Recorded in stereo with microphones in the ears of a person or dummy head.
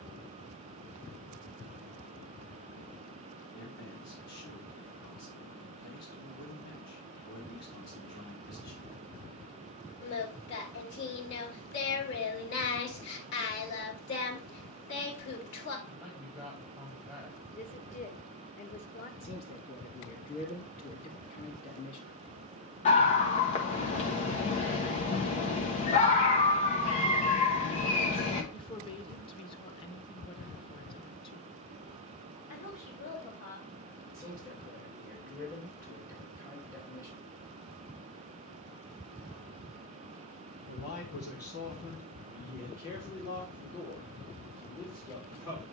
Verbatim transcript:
Their beds showed they had possibly been placed on a wooden bench, or at least on some giant position. Luca and Tino, they're really nice. I love them. They poop twice. It might be Daphne coming back. Yes, it did. And was brought. Seems like we're, we're driven to a different kind of definition. We forbade him to be taught anything but in the part-time too. I hope she will, Papa. It seems that we're, we're driven to a different kind of definition. The light was exhausted, and he had carefully locked the door to lift up.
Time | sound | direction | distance
3.5 | a man speaking | 60° left (ahead or behind) | 2.5 m
10.0 | singing | 65° left (ahead or behind) | 2 m
15.9 | a man speaking | 5° right (ahead or behind) | 1.8 m
17.5 | a woman speaking | 45° left (ahead or behind) | 1.0 m
19.2 | a man speaking | 45° left (ahead or behind) | 2 m
22.9 | a scream | 35° left (ahead or behind) | 1.6 m
28.5 | a woman speaking | 30° left (ahead or behind) | 1.0 m
32.5 | a woman speaking | 45° left (ahead or behind) | 3 m
34.1 | a man speaking | 15° left (ahead or behind) | 3 m
40.7 | a man speaking | 55° left (ahead or behind) | 1.5 m
42.2 | a man speaking | 25° left (ahead or behind) | 3.5 m